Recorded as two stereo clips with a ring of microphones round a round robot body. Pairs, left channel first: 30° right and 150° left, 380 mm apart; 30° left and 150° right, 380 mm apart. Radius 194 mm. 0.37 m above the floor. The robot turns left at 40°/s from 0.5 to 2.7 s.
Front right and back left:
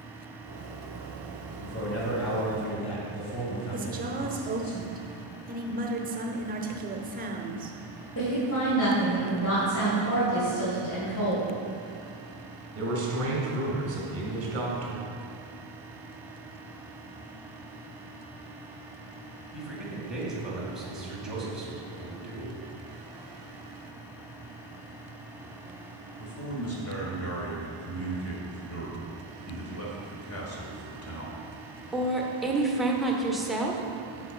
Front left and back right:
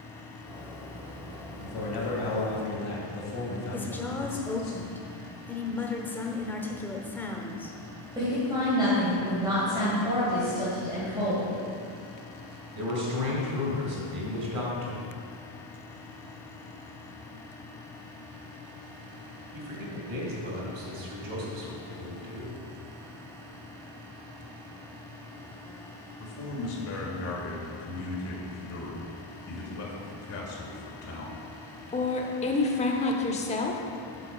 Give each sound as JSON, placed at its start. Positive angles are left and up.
{"t": 1.6, "sound": "a man speaking", "azimuth_deg": 35, "distance_m": 1.9}
{"t": 3.7, "sound": "a woman speaking", "azimuth_deg": 110, "distance_m": 0.9}
{"t": 8.2, "sound": "a woman speaking", "azimuth_deg": -75, "distance_m": 2.5}
{"t": 12.8, "sound": "a man speaking", "azimuth_deg": -165, "distance_m": 2.5}
{"t": 19.5, "sound": "a man speaking", "azimuth_deg": -120, "distance_m": 2.0}
{"t": 26.2, "sound": "a man speaking", "azimuth_deg": 0, "distance_m": 1.5}
{"t": 31.9, "sound": "a woman speaking", "azimuth_deg": 60, "distance_m": 0.9}